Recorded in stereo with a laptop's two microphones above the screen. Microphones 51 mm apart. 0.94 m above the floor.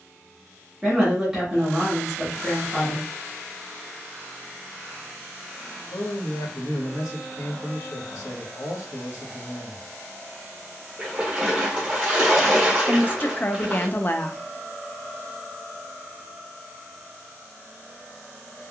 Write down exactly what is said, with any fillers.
Grandmother looked up in alarm and spoke to grandfather. Early in the afternoon, a message came from the ship to say all stores had been landed. And Mister Crow began to laugh.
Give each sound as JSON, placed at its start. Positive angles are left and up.
{"t": 0.8, "sound": "a woman speaking", "side_deg": -10, "distance_m": 1.1}
{"t": 5.9, "sound": "a man speaking", "side_deg": 80, "distance_m": 1.4}
{"t": 11.0, "sound": "a splash", "side_deg": -15, "distance_m": 1.3}
{"t": 12.9, "sound": "a woman speaking", "side_deg": 35, "distance_m": 0.7}